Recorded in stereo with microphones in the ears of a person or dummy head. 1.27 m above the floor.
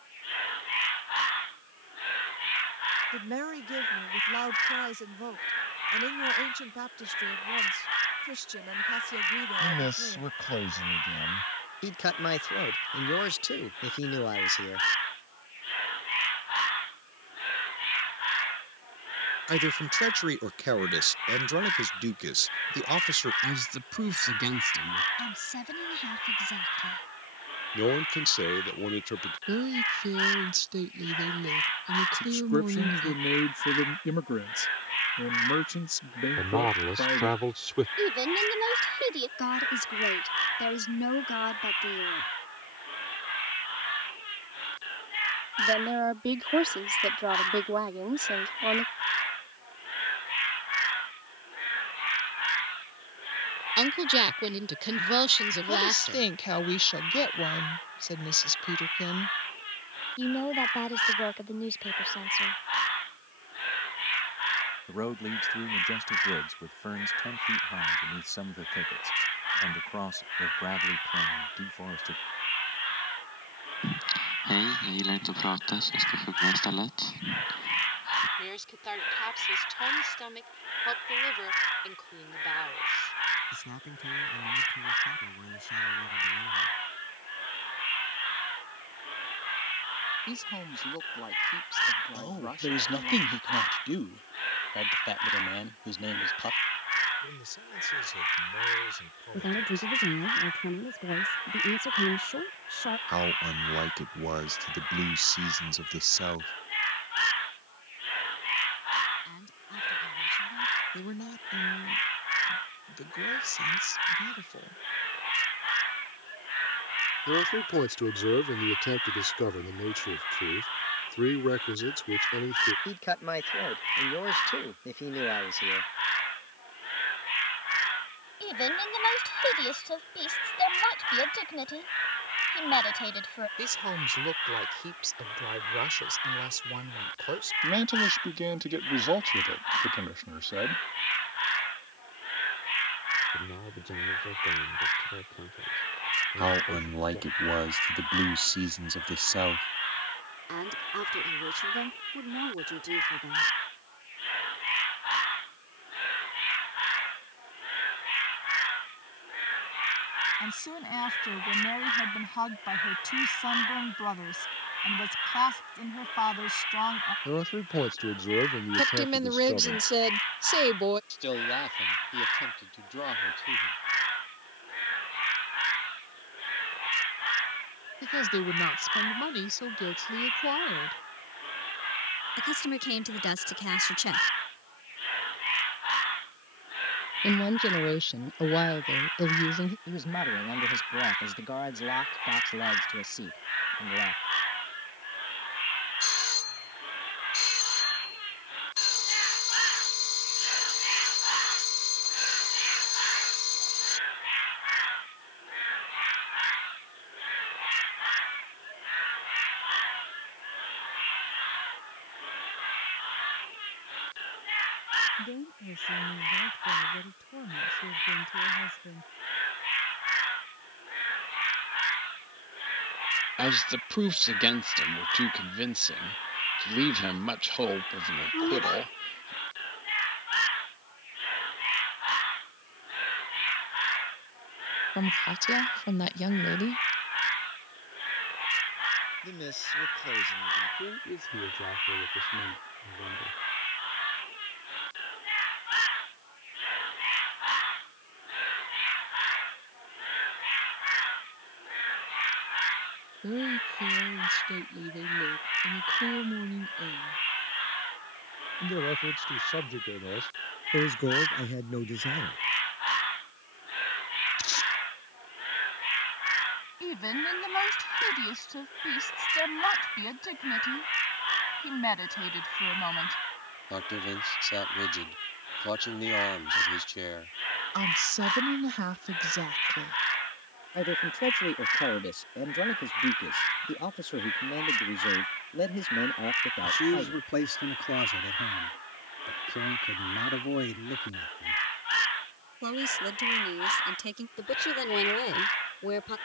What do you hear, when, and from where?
3.1 s a woman speaking: 60° right (ahead or behind)
9.6 s a man speaking: 40° left (ahead or behind)
11.8 s a man speaking: 70° left (ahead or behind)
19.5 s a man speaking: 70° right (ahead or behind)
23.4 s a man speaking: 50° right (ahead or behind)
25.2 s a woman speaking: 55° left (ahead or behind)
27.7 s a man speaking: 50° left (ahead or behind)
29.5 s a woman speaking: 90° right
32.1 s a man speaking: 60° left (ahead or behind)
36.4 s a man speaking: centre (ahead or behind)
38.0 s a woman speaking: 25° right (ahead or behind)
39.4 s a woman speaking: 80° left
45.6 s a woman speaking: 20° right (ahead or behind)
53.8 s a woman speaking: 30° right (ahead or behind)
55.7 s a woman speaking: 35° left (ahead or behind)
60.2 s a woman speaking: 10° left (ahead or behind)
64.9 s a man speaking: 15° left (ahead or behind)
73.8 s singing: 25° left (ahead or behind)
78.4 s a woman speaking: 5° left (ahead or behind)
83.5 s a man speaking: 65° left (ahead or behind)
90.3 s a woman speaking: 20° left (ahead or behind)
92.1 s a man speaking: 35° left (ahead or behind)
97.2 s a man speaking: 85° left
99.3 s a woman speaking: 50° left (ahead or behind)
103.1 s a man speaking: 55° right (ahead or behind)
109.2 s a woman speaking: 65° left (ahead or behind)
110.9 s a woman speaking: 65° left (ahead or behind)
117.3 s a man speaking: 60° left (ahead or behind)
122.8 s a man speaking: 15° left (ahead or behind)
128.4 s a woman speaking: 25° left (ahead or behind)
133.6 s a woman speaking: 45° right (ahead or behind)
137.6 s a man speaking: 25° right (ahead or behind)
143.3 s a man speaking: 30° left (ahead or behind)
146.4 s a man speaking: 30° right (ahead or behind)
150.5 s a woman speaking: 75° right (ahead or behind)
160.4 s a woman speaking: 20° left (ahead or behind)
167.2 s a man speaking: 20° left (ahead or behind)
168.8 s a woman speaking: 30° right (ahead or behind)
171.1 s a man speaking: 35° left (ahead or behind)
178.0 s a woman speaking: 70° left (ahead or behind)
182.4 s a woman speaking: 65° left (ahead or behind)
187.2 s a woman speaking: 25° left (ahead or behind)
189.9 s a man speaking: 20° left (ahead or behind)
196.0 s a doorbell: 75° left (ahead or behind)
215.2 s a woman speaking: 65° left (ahead or behind)
223.4 s a man speaking: 5° right (ahead or behind)
228.3 s a woman speaking: 35° left (ahead or behind)
234.9 s a woman speaking: 50° left (ahead or behind)
239.2 s a man speaking: 45° left (ahead or behind)
240.8 s a man speaking: 55° left (ahead or behind)
253.2 s a woman speaking: 30° right (ahead or behind)
258.6 s a man speaking: 35° left (ahead or behind)
260.7 s a man speaking: 35° left (ahead or behind)
264.4 s tape being pulled: 60° left (ahead or behind)
266.8 s a woman speaking: 20° left (ahead or behind)
273.7 s a man speaking: 25° left (ahead or behind)
277.7 s a woman speaking: 60° right (ahead or behind)
280.7 s a man speaking: 45° left (ahead or behind)
286.6 s a man speaking: 70° left (ahead or behind)
292.6 s a woman speaking: 75° right (ahead or behind)
294.4 s a woman speaking: 60° left (ahead or behind)